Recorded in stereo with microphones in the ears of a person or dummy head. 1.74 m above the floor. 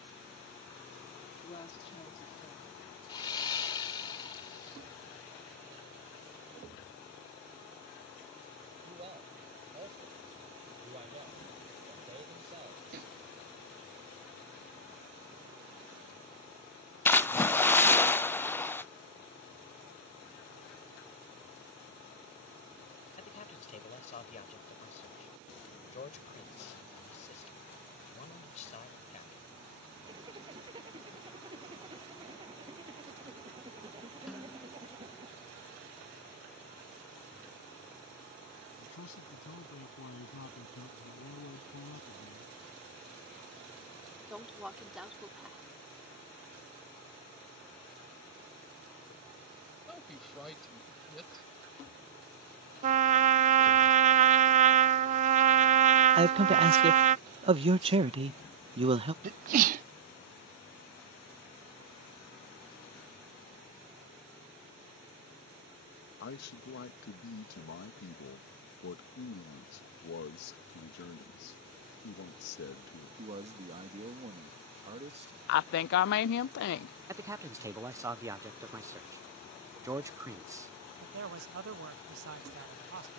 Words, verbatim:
Last chance of time. Who else? Most of us, who I know, but they themselves. At the captain's table, I saw the object of my search. George Prince and his sister, one on each side of the captain. Trust that the telegraph wire is not been cut and the railroad torn up again. Don't walk a doubtful path. Don't be frightened, Kit. I have come to ask if, of your charity, you will help. I should like to be to my people what Ouz was to the Germans. He once said to he was the ideal one. Artist? I think I made him think. At the captain's table, I saw the object of my search. George Prince. But there was other work besides that at the hospital.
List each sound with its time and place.
1.4 s a woman speaking: 35° left (ahead or behind)
3.1 s sawing: 30° left (ahead or behind)
8.8 s a man speaking: 30° right (ahead or behind)
12.9 s a drawer: 50° right (ahead or behind)
17.1 s a splash: 10° left (ahead or behind)
23.2 s a man speaking: 45° left (ahead or behind)
30.1 s a zipper: 25° right (ahead or behind)
34.3 s a snare drum: centre (ahead or behind)
38.8 s a man speaking: 85° left
44.3 s a woman speaking: 5° right (ahead or behind)
49.9 s a woman speaking: 5° left (ahead or behind)
52.8 s a trumpet: 50° right (ahead or behind)
56.2 s a man speaking: 35° right (ahead or behind)
59.2 s a sneeze: 45° right (ahead or behind)
66.2 s a man speaking: 65° left (ahead or behind)
73.2 s a man speaking: 40° right (ahead or behind)
75.5 s a woman speaking: 60° left (ahead or behind)
77.1 s a man speaking: 20° right (ahead or behind)
81.0 s a man speaking: 75° right (ahead or behind)